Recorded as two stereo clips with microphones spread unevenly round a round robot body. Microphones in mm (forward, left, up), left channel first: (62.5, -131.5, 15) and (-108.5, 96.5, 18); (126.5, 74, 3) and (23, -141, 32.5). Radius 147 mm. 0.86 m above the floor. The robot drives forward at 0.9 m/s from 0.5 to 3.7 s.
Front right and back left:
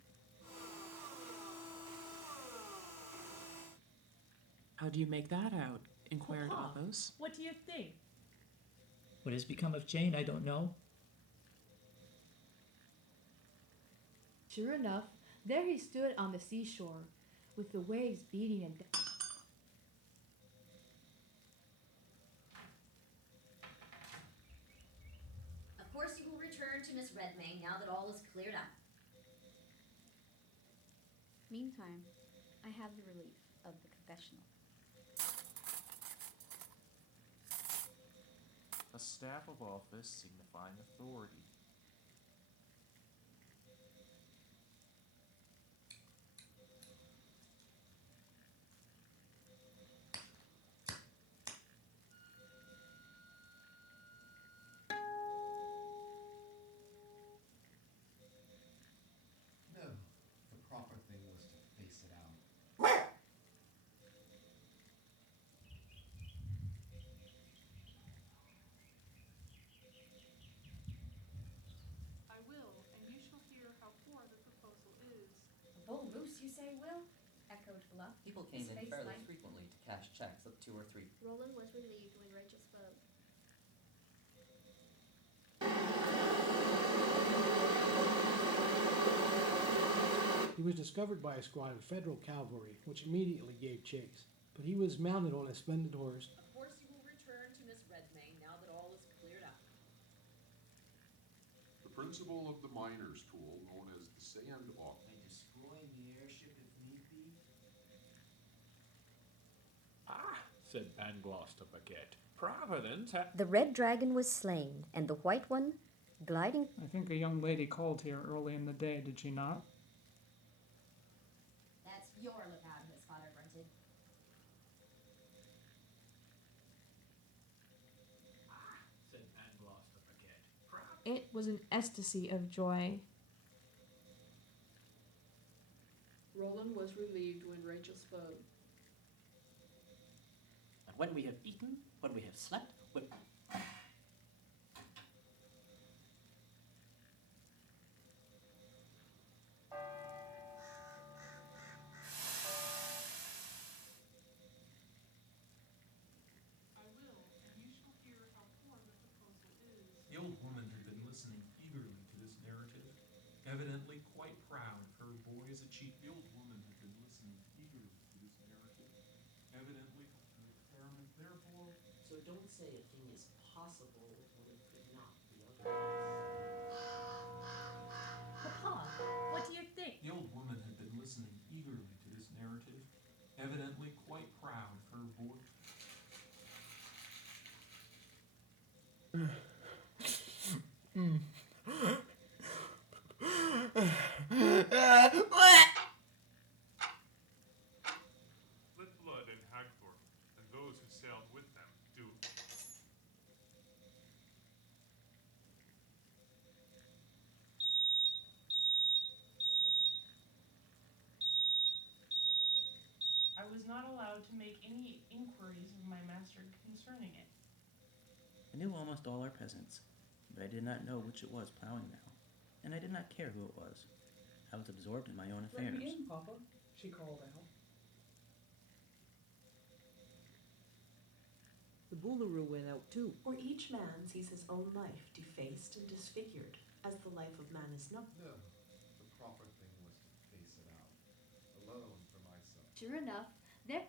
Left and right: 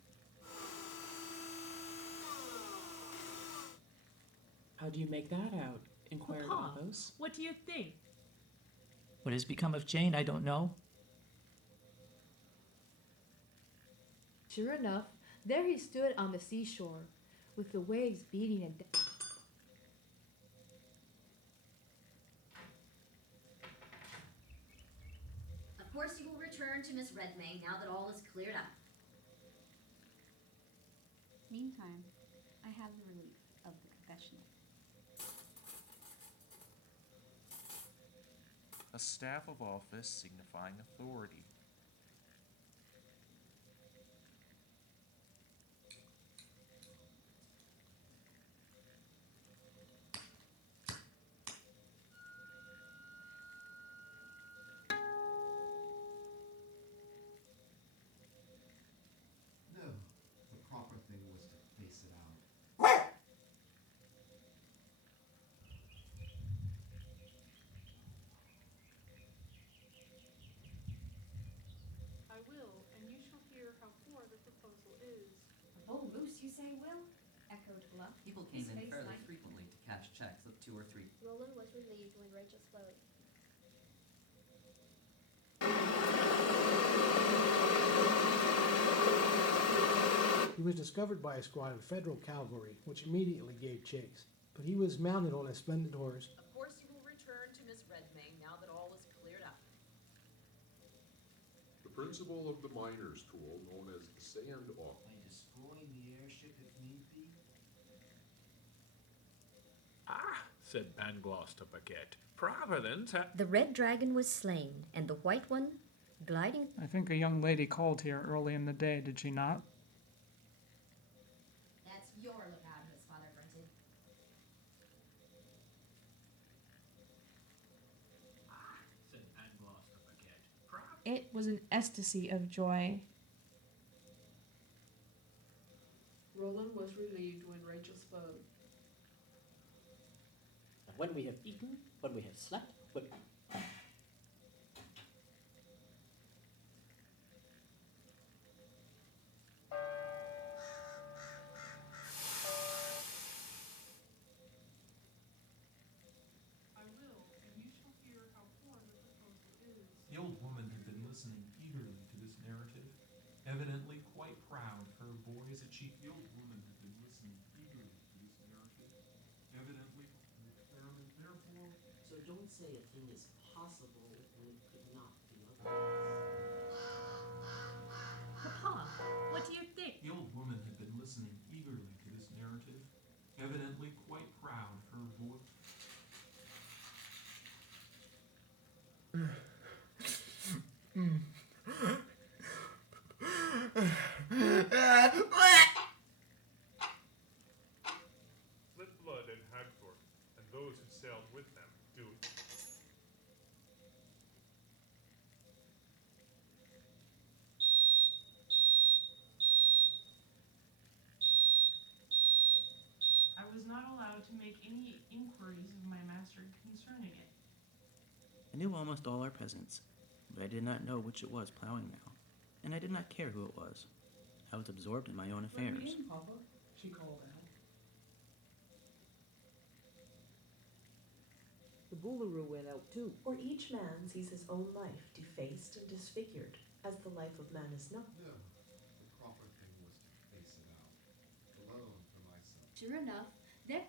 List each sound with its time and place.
4.8 s a woman speaking: 175° left, 0.8 m
6.3 s a woman speaking: 15° left, 0.9 m
9.2 s a man speaking: 10° right, 0.6 m
14.5 s a woman speaking: 75° left, 0.6 m
18.9 s breaking glass: 150° left, 1.6 m
22.5 s a cupboard door: 155° left, 4 m
24.4 s a bird: 80° left, 2 m
25.8 s a woman speaking: 165° right, 8.5 m
31.5 s a woman speaking: 145° right, 1.0 m
35.2 s cutlery clinking: 140° left, 0.5 m
38.9 s a man speaking: 20° left, 0.7 m
45.9 s chewing: 155° right, 2.5 m
52.1 s a flute: 165° right, 5 m
54.9 s a guitar: 20° left, 0.8 m
59.7 s a man speaking: 175° right, 7 m
62.8 s a dog barking: 75° left, 0.9 m
65.6 s a bird: 145° right, 5 m
72.3 s a woman speaking: 160° left, 2.5 m
75.8 s a woman speaking: 145° right, 5 m
78.2 s a man speaking: 160° right, 2.0 m
81.2 s a woman speaking: 170° left, 1.5 m
85.6 s boiling: 50° left, 1.4 m
90.6 s a man speaking: 85° left, 0.6 m
96.4 s a woman speaking: 60° left, 1.8 m
101.8 s a man speaking: 110° left, 2.0 m
105.0 s a man speaking: straight behind, 5.5 m
110.1 s a man speaking: 55° left, 0.7 m
113.3 s a woman speaking: 155° right, 0.5 m
116.8 s a woman speaking: 15° left, 0.6 m
121.8 s a woman speaking: 150° right, 7 m
128.5 s a man speaking: 160° right, 9 m
131.1 s a woman speaking: 90° right, 0.6 m
136.3 s a woman speaking: straight behind, 2 m
140.9 s a man speaking: 135° left, 1.3 m
143.1 s a cupboard door: 125° left, 1.8 m
149.7 s a bell: 45° left, 1.1 m
152.0 s frying: 125° left, 3.5 m
156.8 s a woman speaking: straight behind, 6 m
160.1 s a man speaking: 175° left, 4 m
166.0 s a man speaking: 165° right, 5.5 m
170.3 s a man speaking: 155° right, 5.5 m
172.0 s a woman speaking: 160° right, 3 m
175.6 s a bell: 175° right, 3.5 m
178.4 s a woman speaking: 130° right, 1.1 m
180.0 s a man speaking: 160° right, 5 m
185.5 s crumpling: 165° right, 5.5 m
189.1 s crying: 170° right, 0.6 m
195.8 s ticking: 130° left, 0.8 m
198.8 s a man speaking: 145° left, 2.5 m
202.2 s a dropped coin: 165° right, 5.5 m
207.6 s a fire alarm: 165° right, 8.5 m
213.4 s a woman speaking: 165° right, 4 m
218.5 s a man speaking: 10° left, 0.7 m
225.5 s a woman speaking: 140° right, 4.5 m
231.9 s a woman speaking: 160° left, 0.6 m
233.2 s a woman speaking: 160° left, 3 m
238.1 s a man speaking: 150° right, 4.5 m
242.8 s a woman speaking: 140° right, 2 m